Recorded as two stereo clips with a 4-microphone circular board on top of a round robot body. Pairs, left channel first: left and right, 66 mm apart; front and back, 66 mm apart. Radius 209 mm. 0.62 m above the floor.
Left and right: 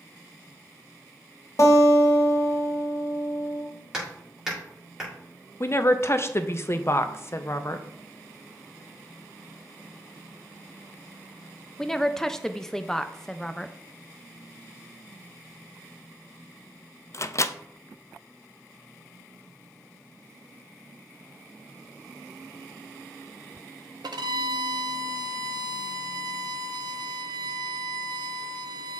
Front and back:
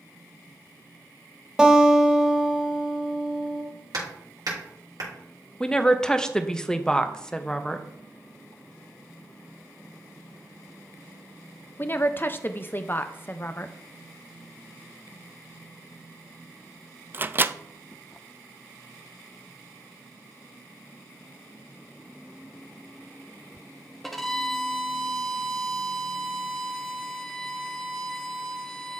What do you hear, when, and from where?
1.6 s a guitar: 105° left, 1.8 m
3.9 s hammering: 170° right, 3 m
5.6 s a woman speaking: 75° left, 0.8 m
11.8 s a woman speaking: 15° left, 0.6 m
17.1 s a microwave: 125° left, 0.5 m
24.0 s a violin: 90° right, 0.5 m